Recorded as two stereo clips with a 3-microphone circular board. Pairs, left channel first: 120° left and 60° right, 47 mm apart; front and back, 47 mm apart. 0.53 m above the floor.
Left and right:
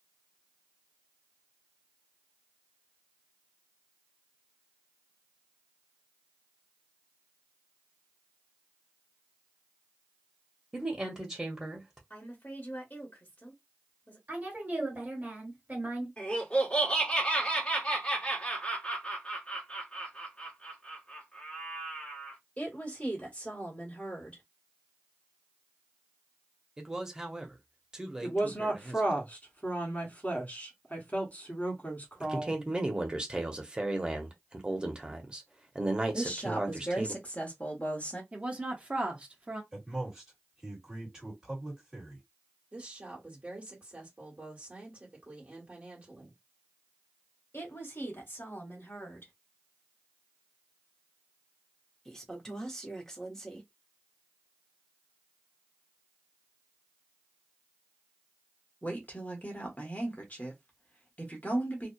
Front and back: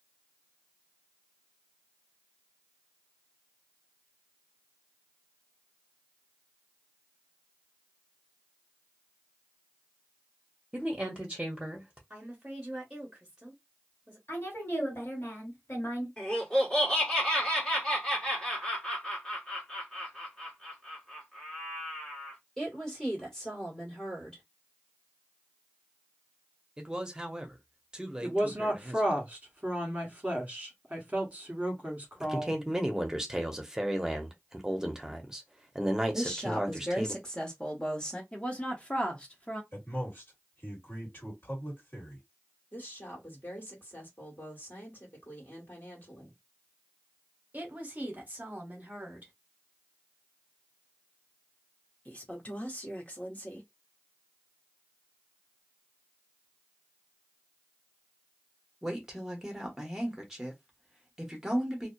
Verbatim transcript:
In the antechamber. I'm afraid you are ill, Crystal. Was I never knew a better man than mine. It was he that Solomon heard. It was, however, too late. It was not frost, for on my flesh I felt Sirocco's crawl. It contained many wondrous tales of fairyland and olden times, and the knights of King Arthur's table. This shop was very successful, both. It was not frost, for on... At most, he agreed to a public theory. This shop was very successful both scientifically and financially. It was he that Solomon heard. He spoke to us, Your Excellency. Wait till I get out my handkerchief. If you're going to be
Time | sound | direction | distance
10.7 | a woman speaking | 125° right | 0.7 m
12.1 | a woman speaking | 120° left | 1.2 m
14.3 | a woman speaking | 20° right | 1.7 m
16.2 | laughter | 65° left | 1.5 m
22.6 | a woman speaking | 70° left | 1.7 m
26.8 | a man speaking | 125° right | 0.7 m
28.2 | a woman speaking | 145° left | 1.4 m
32.2 | a man speaking | 115° right | 0.7 m
36.1 | a woman speaking | 70° left | 1.1 m
38.3 | a woman speaking | 40° right | 0.8 m
39.7 | a man speaking | 10° left | 1.6 m
42.7 | a woman speaking | 10° right | 1.6 m
47.5 | a woman speaking | 130° left | 1.2 m
52.0 | a woman speaking | 45° left | 1.0 m
58.8 | a woman speaking | 110° left | 1.0 m